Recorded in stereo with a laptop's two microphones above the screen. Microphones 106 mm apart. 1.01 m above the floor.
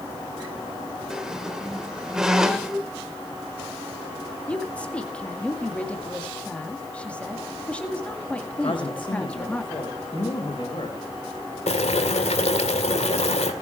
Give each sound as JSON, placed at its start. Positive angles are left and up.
{"t": 1.1, "sound": "a squeak", "side_deg": -5, "distance_m": 1.3}
{"t": 4.5, "sound": "a woman speaking", "side_deg": 10, "distance_m": 1.8}
{"t": 8.6, "sound": "a man speaking", "side_deg": 50, "distance_m": 4.0}
{"t": 11.7, "sound": "boiling", "side_deg": 80, "distance_m": 2.0}